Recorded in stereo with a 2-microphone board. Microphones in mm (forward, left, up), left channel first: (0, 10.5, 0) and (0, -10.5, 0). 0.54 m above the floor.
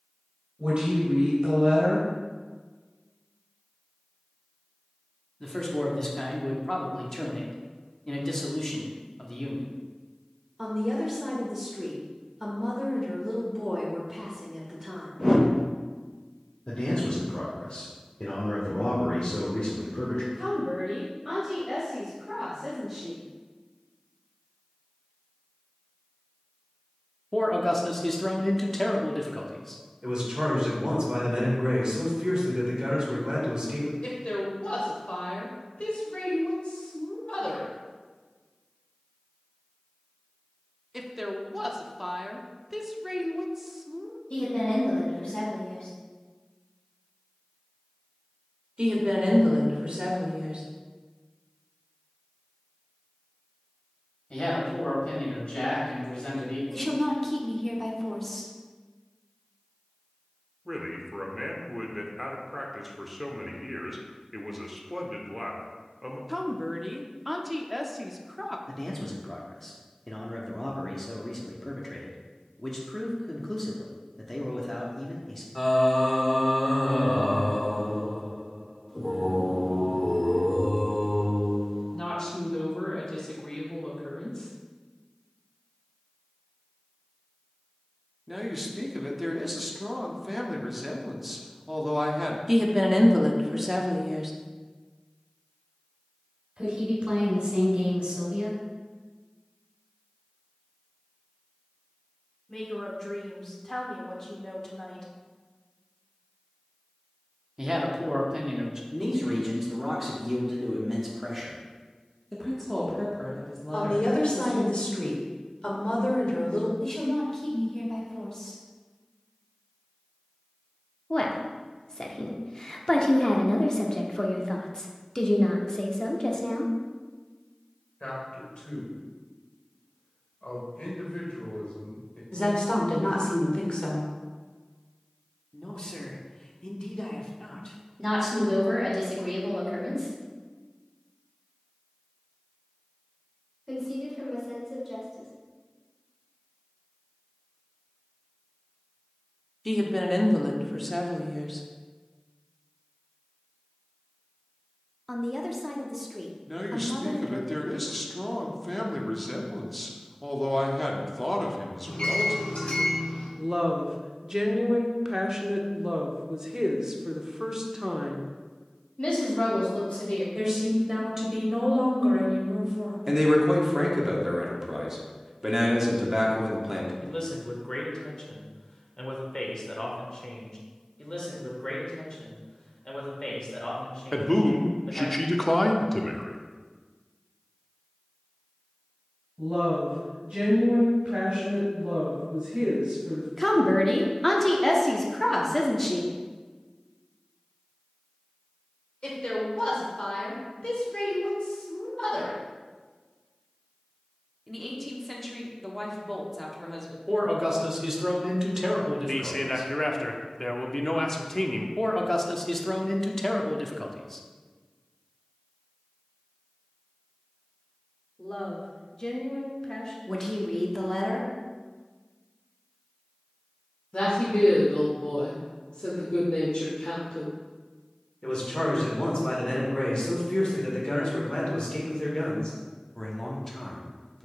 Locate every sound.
0.6 s a woman speaking: 50° right (ahead or behind), 2.5 m
5.4 s a man speaking: 25° left (ahead or behind), 1.1 m
10.6 s a woman speaking: 20° right (ahead or behind), 1.3 m
15.2 s a whoosh: 10° left (ahead or behind), 3 m
16.7 s a man speaking: 55° left (ahead or behind), 1.5 m
20.3 s a woman speaking: 5° left (ahead or behind), 2 m
27.3 s a man speaking: 15° left (ahead or behind), 0.6 m
30.0 s a man speaking: 35° right (ahead or behind), 2 m
34.0 s a woman speaking: 70° left (ahead or behind), 1.8 m
40.9 s a woman speaking: 15° right (ahead or behind), 0.7 m
44.3 s a woman speaking: 65° left (ahead or behind), 2.5 m
48.8 s a woman speaking: 60° right (ahead or behind), 1.7 m
54.3 s a man speaking: 70° left (ahead or behind), 3 m
56.7 s a woman speaking: 15° left (ahead or behind), 1.2 m
60.6 s a man speaking: centre (ahead or behind), 1.0 m
66.3 s a woman speaking: centre (ahead or behind), 0.6 m
68.7 s a man speaking: 15° left (ahead or behind), 0.8 m
75.5 s singing: centre (ahead or behind), 0.9 m
81.9 s a woman speaking: 30° left (ahead or behind), 1.2 m
88.3 s a man speaking: 5° right (ahead or behind), 0.9 m
92.5 s a woman speaking: 10° right (ahead or behind), 0.8 m
96.6 s a woman speaking: 65° right (ahead or behind), 2.5 m
102.5 s a woman speaking: 20° left (ahead or behind), 1.6 m
107.6 s a man speaking: 20° right (ahead or behind), 1.0 m
108.9 s a man speaking: 5° right (ahead or behind), 1.1 m
112.3 s a woman speaking: 15° left (ahead or behind), 1.2 m
113.7 s a woman speaking: 60° left (ahead or behind), 1.4 m
116.8 s a woman speaking: 25° left (ahead or behind), 2 m
121.1 s a woman speaking: 35° left (ahead or behind), 0.9 m
128.0 s a man speaking: 65° left (ahead or behind), 2.5 m
132.3 s a woman speaking: 60° left (ahead or behind), 1.4 m
135.5 s a man speaking: 45° left (ahead or behind), 1.1 m
138.0 s a woman speaking: 10° right (ahead or behind), 1.7 m
143.7 s a woman speaking: centre (ahead or behind), 1.8 m
149.7 s a woman speaking: 5° left (ahead or behind), 0.9 m
155.1 s a woman speaking: centre (ahead or behind), 0.7 m
156.5 s a man speaking: 10° left (ahead or behind), 0.8 m
161.9 s a microwave: 70° left (ahead or behind), 2 m
163.4 s a woman speaking: 30° right (ahead or behind), 0.9 m
169.0 s a woman speaking: 70° left (ahead or behind), 3 m
170.3 s a woman speaking: 15° right (ahead or behind), 2 m
173.1 s a man speaking: 20° right (ahead or behind), 1.1 m
177.0 s a man speaking: 30° left (ahead or behind), 1.4 m
181.0 s a man speaking: 40° left (ahead or behind), 1.9 m
184.1 s a man speaking: 10° left (ahead or behind), 0.8 m
189.4 s a woman speaking: 60° right (ahead or behind), 2.5 m
193.4 s a woman speaking: 10° left (ahead or behind), 0.7 m
199.0 s a woman speaking: 55° left (ahead or behind), 2 m
204.5 s a woman speaking: 5° left (ahead or behind), 1.1 m
207.1 s a man speaking: 15° right (ahead or behind), 1.2 m
209.1 s a man speaking: 20° left (ahead or behind), 0.8 m
211.8 s a man speaking: 15° left (ahead or behind), 0.7 m
218.2 s a woman speaking: 30° left (ahead or behind), 1.1 m
220.1 s a woman speaking: 20° left (ahead or behind), 1.0 m
223.9 s a woman speaking: 60° left (ahead or behind), 1.2 m
228.2 s a man speaking: 50° left (ahead or behind), 1.9 m
232.9 s a man speaking: 20° left (ahead or behind), 1.1 m